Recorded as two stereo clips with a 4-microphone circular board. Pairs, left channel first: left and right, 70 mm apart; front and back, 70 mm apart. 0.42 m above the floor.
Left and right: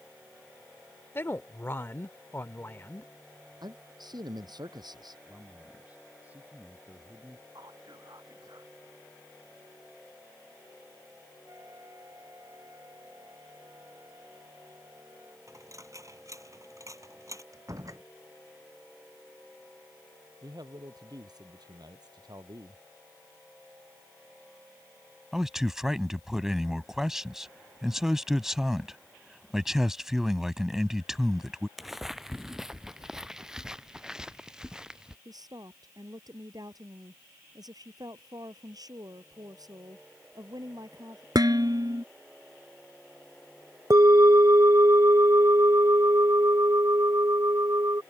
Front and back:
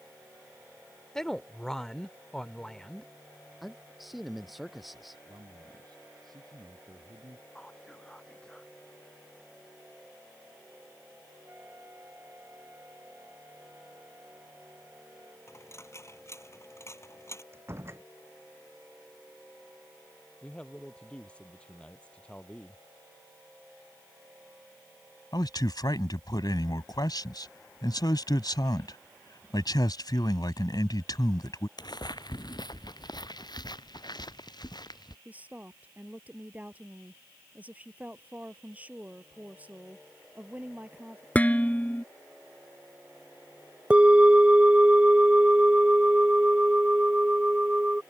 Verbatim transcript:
They don't run on land. I've seen them in circuses. We have little to do, said the two knights, to tell thee. I was too frightened to put any more questions, and so stood silent, my chest feeling like an empty tomb that would... She stopped and looked at me doubtingly, as if she felt far from sure, poor soul, of winning my confidence.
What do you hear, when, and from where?
1.1 s a woman speaking: 75° left
3.6 s a man speaking: 90° right
5.3 s a man speaking: 160° right
7.5 s whispering: 80° right
11.4 s a flute: 125° right
15.5 s a dropped coin: 50° right
17.5 s a door slam: 125° right
20.4 s a man speaking: 75° right
25.3 s a man speaking: 5° right
31.8 s footsteps: 5° right; by 35.1 s 10° right
35.2 s a woman speaking: 110° right
41.4 s dishes clattering: 70° right
43.9 s a bell: 110° right